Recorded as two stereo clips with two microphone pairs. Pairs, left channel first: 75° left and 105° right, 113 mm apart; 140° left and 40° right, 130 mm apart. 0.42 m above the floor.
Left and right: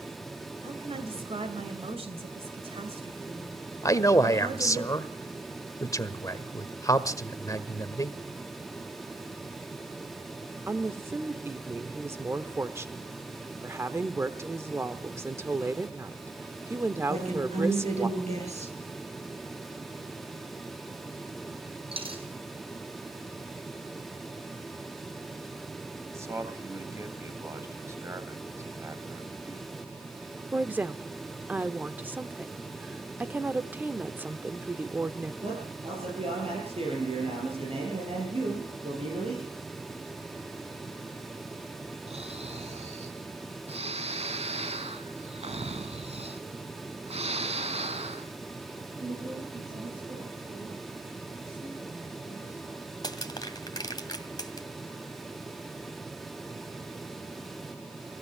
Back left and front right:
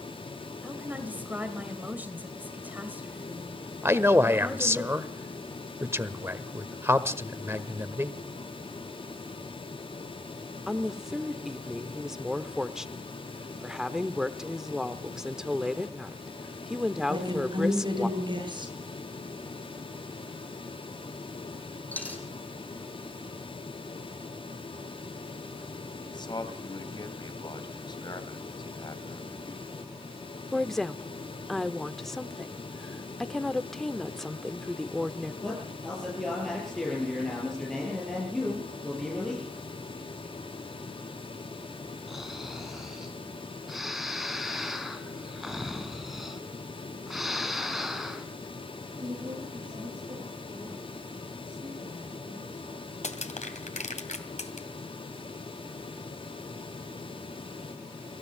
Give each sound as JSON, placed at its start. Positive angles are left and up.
{"t": 0.6, "sound": "a woman speaking", "azimuth_deg": -115, "distance_m": 2.5}
{"t": 3.8, "sound": "a man speaking", "azimuth_deg": 25, "distance_m": 1.2}
{"t": 10.7, "sound": "a woman speaking", "azimuth_deg": -120, "distance_m": 0.9}
{"t": 17.1, "sound": "a woman speaking", "azimuth_deg": -95, "distance_m": 9.5}
{"t": 21.9, "sound": "a dropped coin", "azimuth_deg": -145, "distance_m": 4.5}
{"t": 26.1, "sound": "a man speaking", "azimuth_deg": -170, "distance_m": 3.0}
{"t": 30.5, "sound": "a woman speaking", "azimuth_deg": -140, "distance_m": 0.8}
{"t": 35.4, "sound": "a man speaking", "azimuth_deg": -135, "distance_m": 7.5}
{"t": 42.1, "sound": "snoring", "azimuth_deg": -130, "distance_m": 2.0}
{"t": 49.0, "sound": "a woman speaking", "azimuth_deg": -95, "distance_m": 9.0}
{"t": 53.0, "sound": "crushing", "azimuth_deg": 125, "distance_m": 2.0}